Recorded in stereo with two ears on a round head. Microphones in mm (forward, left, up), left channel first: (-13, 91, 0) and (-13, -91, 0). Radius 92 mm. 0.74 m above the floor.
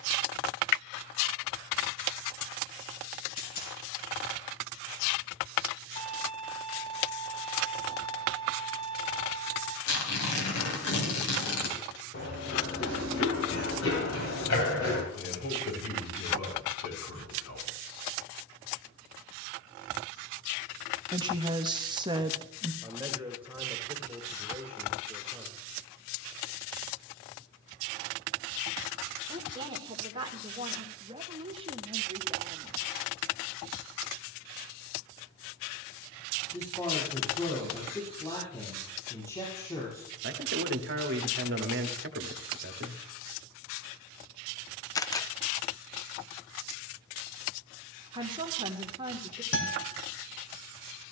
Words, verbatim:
And she has said, a measure of time applicable to duration before time. Aunt Janet had forgotten to warn us revolution won't be long. This far as the plural, the six black men in check shirts. I think it would entirely depend on a man's temperament, Professor. I'm sometimes inclined to think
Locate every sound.
3.4 s a dropped coin: 50° left (ahead or behind), 3.5 m
6.0 s a violin: 45° left (ahead or behind), 5 m
9.9 s tearing paper: 80° left, 3 m
12.1 s running footsteps: 50° left (ahead or behind), 7.5 m; by 15.0 s 80° left, 6.5 m
15.1 s a man speaking: 85° left, 7.5 m
21.1 s a woman speaking: 20° right (ahead or behind), 1.0 m
22.8 s a man speaking: 10° right (ahead or behind), 1.6 m
29.3 s a woman speaking: 20° right (ahead or behind), 1.6 m
31.0 s a woman speaking: 25° right (ahead or behind), 1.1 m
36.5 s a man speaking: 20° left (ahead or behind), 6.5 m
40.2 s a man speaking: 55° right (ahead or behind), 1.5 m
45.0 s a camera shutter: 15° left (ahead or behind), 0.5 m
48.1 s a woman speaking: 25° right (ahead or behind), 1.7 m
49.5 s a guitar: 60° left (ahead or behind), 2.5 m